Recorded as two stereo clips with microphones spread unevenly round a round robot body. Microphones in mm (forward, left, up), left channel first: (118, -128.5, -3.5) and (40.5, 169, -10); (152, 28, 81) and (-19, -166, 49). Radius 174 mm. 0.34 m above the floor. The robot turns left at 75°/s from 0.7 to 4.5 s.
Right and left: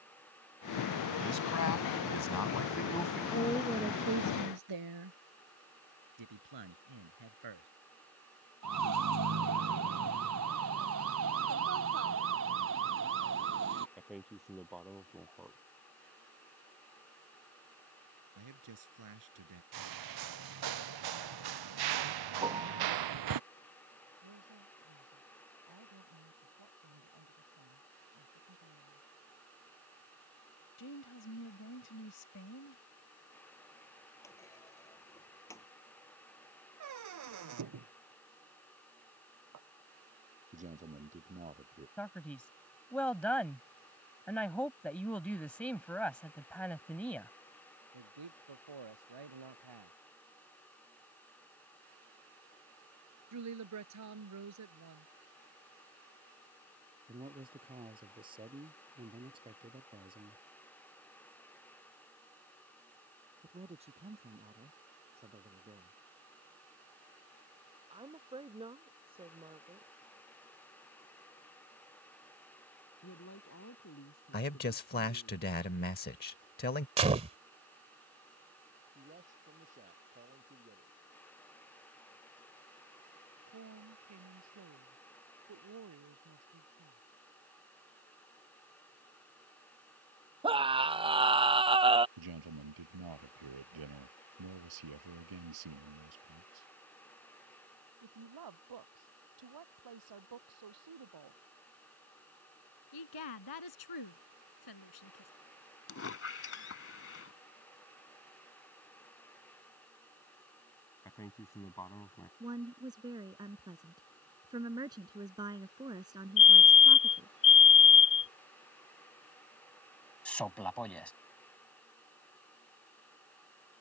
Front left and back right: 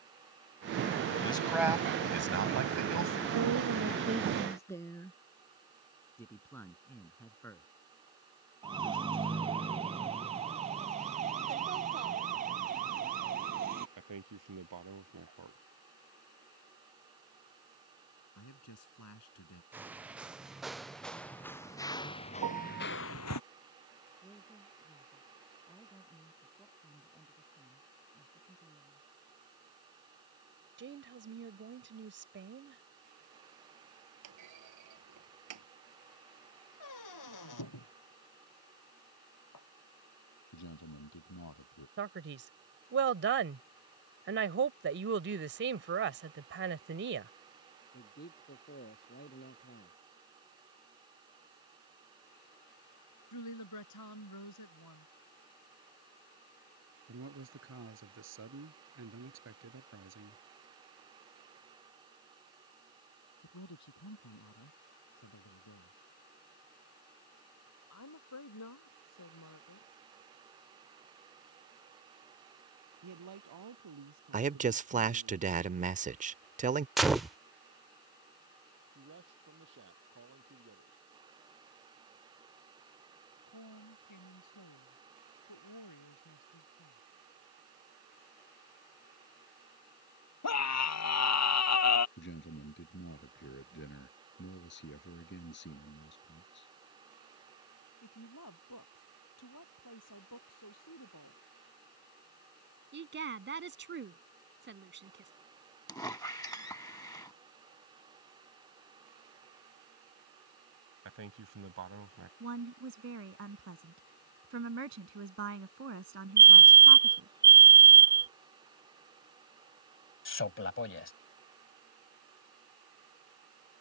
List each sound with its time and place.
1.2 s a man speaking: 20° right; by 3.2 s 170° right
3.3 s a woman speaking: 140° right; by 5.2 s 130° left
6.2 s a man speaking: 130° left
8.6 s a siren: 150° left; by 13.9 s 165° left
14.0 s a man speaking: 165° right
18.4 s a man speaking: 90° left
19.7 s footsteps: 145° left; by 23.4 s 90° left
22.4 s a piano: straight behind
24.2 s a woman speaking: 135° left
30.8 s a woman speaking: 105° right
34.2 s a clunk: 155° right
36.8 s a squeak: 75° left
40.5 s a man speaking: 40° left
42.0 s a man speaking: 160° right
47.9 s a man speaking: 110° left
53.3 s a woman speaking: 75° left
57.1 s a man speaking: straight behind
63.4 s a man speaking: 35° left
67.9 s a woman speaking: 30° left
73.0 s a man speaking: 135° right
74.3 s a man speaking: 115° right
77.0 s a gunshot: 150° left
79.0 s a man speaking: 175° left
83.5 s a woman speaking: 70° left
90.4 s a scream: 30° left
92.2 s a man speaking: 105° left
98.0 s a woman speaking: 90° left
102.9 s a woman speaking: 85° right
105.9 s a squeak: 30° right
111.0 s a man speaking: 155° right
112.4 s a woman speaking: 175° right
116.4 s a fire alarm: 105° right
120.2 s a man speaking: 10° left